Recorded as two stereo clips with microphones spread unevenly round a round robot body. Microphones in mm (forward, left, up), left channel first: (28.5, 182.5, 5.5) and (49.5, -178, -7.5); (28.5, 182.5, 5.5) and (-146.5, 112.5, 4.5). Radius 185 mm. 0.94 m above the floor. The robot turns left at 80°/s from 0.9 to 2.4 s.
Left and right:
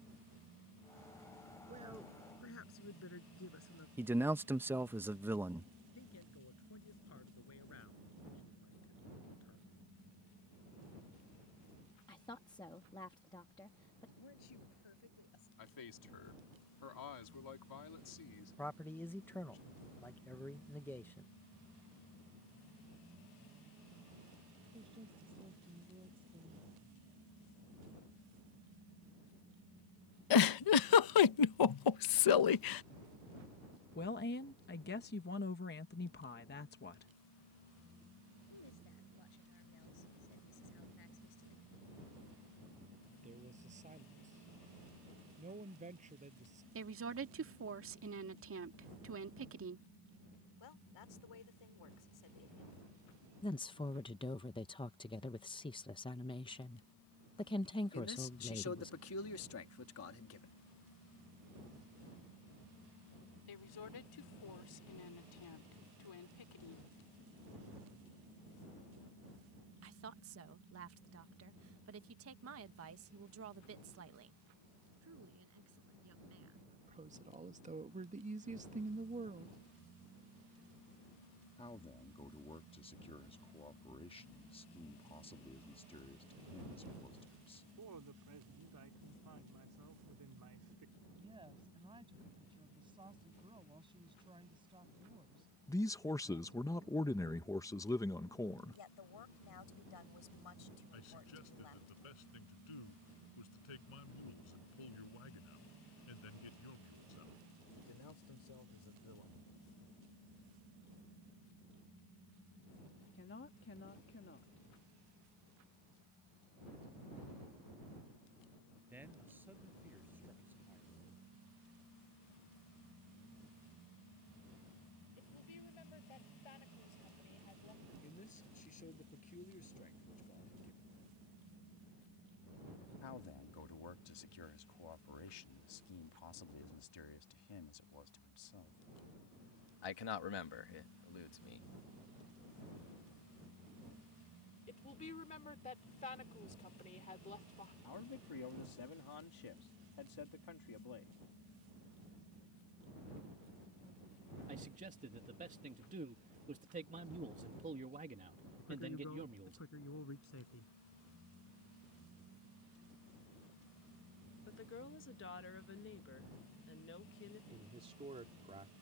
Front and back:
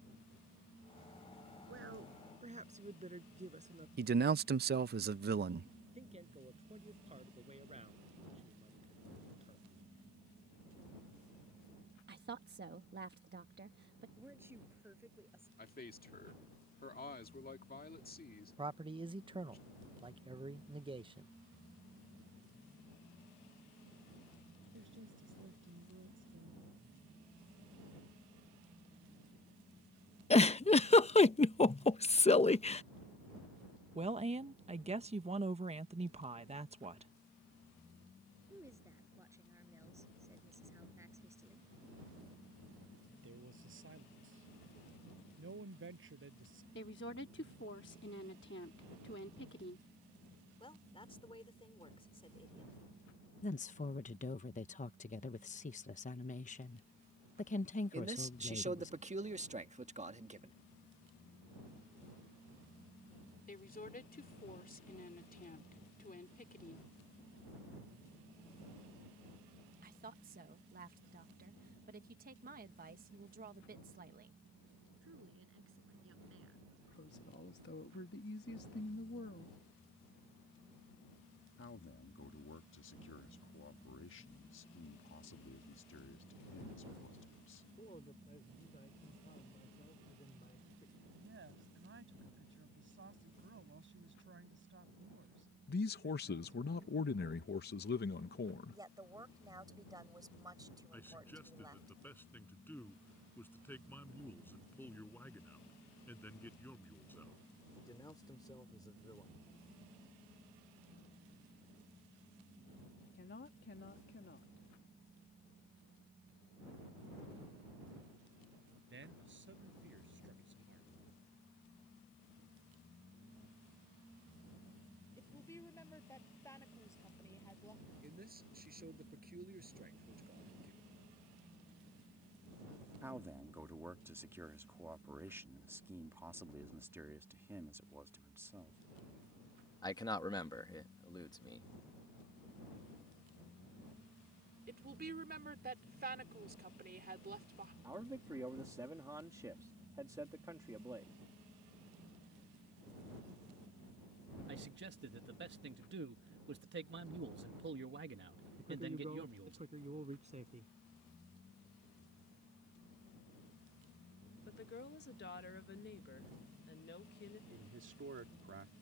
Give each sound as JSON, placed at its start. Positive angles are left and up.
{"t": 1.7, "sound": "a woman speaking", "azimuth_deg": -150}
{"t": 4.0, "sound": "a man speaking", "azimuth_deg": -170}
{"t": 6.0, "sound": "a man speaking", "azimuth_deg": 145}
{"t": 12.1, "sound": "a woman speaking", "azimuth_deg": 175}
{"t": 14.2, "sound": "a woman speaking", "azimuth_deg": 125}
{"t": 15.6, "sound": "a man speaking", "azimuth_deg": 60}
{"t": 18.6, "sound": "a man speaking", "azimuth_deg": 175}
{"t": 24.7, "sound": "a woman speaking", "azimuth_deg": -165}
{"t": 30.3, "sound": "a giggle", "azimuth_deg": 75}
{"t": 34.0, "sound": "a woman speaking", "azimuth_deg": 155}
{"t": 38.5, "sound": "a woman speaking", "azimuth_deg": 125}
{"t": 43.2, "sound": "a man speaking", "azimuth_deg": -160}
{"t": 46.8, "sound": "a woman speaking", "azimuth_deg": -30}
{"t": 50.6, "sound": "a woman speaking", "azimuth_deg": 85}
{"t": 53.4, "sound": "a woman speaking", "azimuth_deg": 20}
{"t": 57.9, "sound": "a man speaking", "azimuth_deg": 150}
{"t": 63.5, "sound": "a woman speaking", "azimuth_deg": 65}
{"t": 69.8, "sound": "a woman speaking", "azimuth_deg": -125}
{"t": 75.0, "sound": "a woman speaking", "azimuth_deg": -140}
{"t": 76.5, "sound": "a woman speaking", "azimuth_deg": -20}
{"t": 81.6, "sound": "a man speaking", "azimuth_deg": 20}
{"t": 87.8, "sound": "a woman speaking", "azimuth_deg": -50}
{"t": 91.1, "sound": "a woman speaking", "azimuth_deg": -165}
{"t": 95.7, "sound": "a man speaking", "azimuth_deg": 10}
{"t": 98.7, "sound": "a woman speaking", "azimuth_deg": 130}
{"t": 100.9, "sound": "a man speaking", "azimuth_deg": 100}
{"t": 107.8, "sound": "a man speaking", "azimuth_deg": 90}
{"t": 113.1, "sound": "a woman speaking", "azimuth_deg": 35}
{"t": 118.9, "sound": "a man speaking", "azimuth_deg": -170}
{"t": 125.2, "sound": "a woman speaking", "azimuth_deg": 95}
{"t": 128.0, "sound": "a man speaking", "azimuth_deg": 165}
{"t": 133.0, "sound": "a man speaking", "azimuth_deg": 125}
{"t": 139.8, "sound": "a man speaking", "azimuth_deg": 90}
{"t": 144.7, "sound": "a woman speaking", "azimuth_deg": 165}
{"t": 147.8, "sound": "a man speaking", "azimuth_deg": 130}
{"t": 154.5, "sound": "a man speaking", "azimuth_deg": -155}
{"t": 158.6, "sound": "a man speaking", "azimuth_deg": 150}
{"t": 164.5, "sound": "a woman speaking", "azimuth_deg": 35}
{"t": 167.5, "sound": "a man speaking", "azimuth_deg": -160}